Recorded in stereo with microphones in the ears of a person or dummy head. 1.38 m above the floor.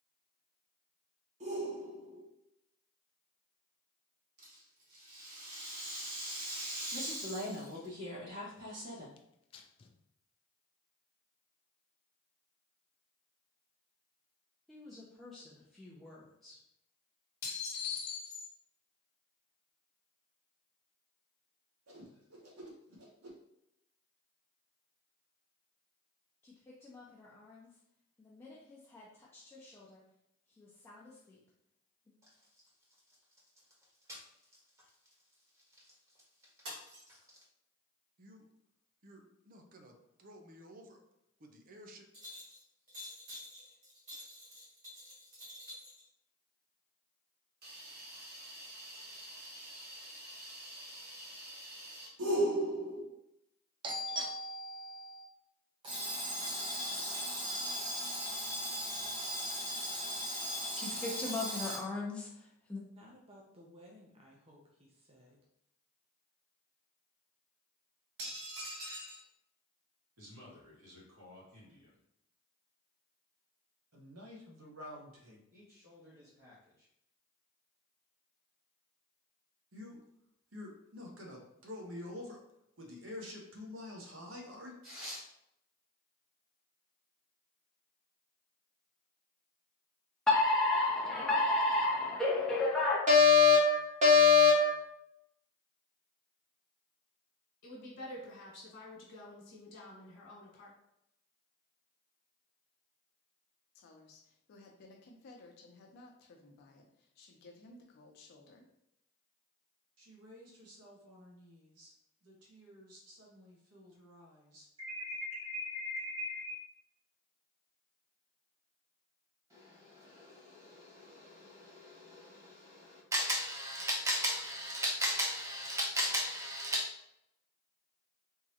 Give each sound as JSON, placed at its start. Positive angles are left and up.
{"t": 1.4, "sound": "a shout", "side_deg": -35, "distance_m": 0.9}
{"t": 4.4, "sound": "a rattle", "side_deg": -60, "distance_m": 1.5}
{"t": 6.9, "sound": "a woman speaking", "side_deg": -55, "distance_m": 2.0}
{"t": 9.2, "sound": "tearing paper", "side_deg": 25, "distance_m": 0.5}
{"t": 14.7, "sound": "a woman speaking", "side_deg": 0, "distance_m": 0.5}
{"t": 17.4, "sound": "dishes clattering", "side_deg": 50, "distance_m": 1.0}
{"t": 21.9, "sound": "a whoosh", "side_deg": -80, "distance_m": 0.9}
{"t": 26.4, "sound": "a woman speaking", "side_deg": 10, "distance_m": 0.5}
{"t": 32.2, "sound": "frying", "side_deg": -20, "distance_m": 1.5}
{"t": 36.6, "sound": "breaking glass", "side_deg": -65, "distance_m": 2.0}
{"t": 38.2, "sound": "a man speaking", "side_deg": -50, "distance_m": 0.7}
{"t": 42.1, "sound": "a clink", "side_deg": -40, "distance_m": 1.4}
{"t": 47.6, "sound": "a hiss", "side_deg": -50, "distance_m": 0.7}
{"t": 52.2, "sound": "a shout", "side_deg": -70, "distance_m": 1.2}
{"t": 53.8, "sound": "a doorbell", "side_deg": -30, "distance_m": 0.6}
{"t": 55.8, "sound": "an alarm clock", "side_deg": -20, "distance_m": 0.6}
{"t": 60.8, "sound": "a woman speaking", "side_deg": 10, "distance_m": 0.9}
{"t": 62.9, "sound": "a woman speaking", "side_deg": -30, "distance_m": 0.6}
{"t": 68.2, "sound": "dishes clattering", "side_deg": -55, "distance_m": 0.7}
{"t": 70.2, "sound": "a man speaking", "side_deg": -85, "distance_m": 2.0}
{"t": 73.9, "sound": "a man speaking", "side_deg": -90, "distance_m": 1.0}
{"t": 75.5, "sound": "a man speaking", "side_deg": -50, "distance_m": 1.0}
{"t": 79.7, "sound": "a man speaking", "side_deg": -70, "distance_m": 0.9}
{"t": 84.8, "sound": "tearing paper", "side_deg": -45, "distance_m": 1.5}
{"t": 90.3, "sound": "a fire alarm", "side_deg": -5, "distance_m": 0.7}
{"t": 93.1, "sound": "a fire alarm", "side_deg": -45, "distance_m": 1.2}
{"t": 97.6, "sound": "a woman speaking", "side_deg": 45, "distance_m": 1.3}
{"t": 103.8, "sound": "a woman speaking", "side_deg": 55, "distance_m": 0.8}
{"t": 110.0, "sound": "a woman speaking", "side_deg": -85, "distance_m": 1.4}
{"t": 114.8, "sound": "an alarm", "side_deg": -30, "distance_m": 1.6}
{"t": 119.5, "sound": "boiling", "side_deg": -20, "distance_m": 1.6}
{"t": 123.1, "sound": "a camera shutter", "side_deg": -15, "distance_m": 0.5}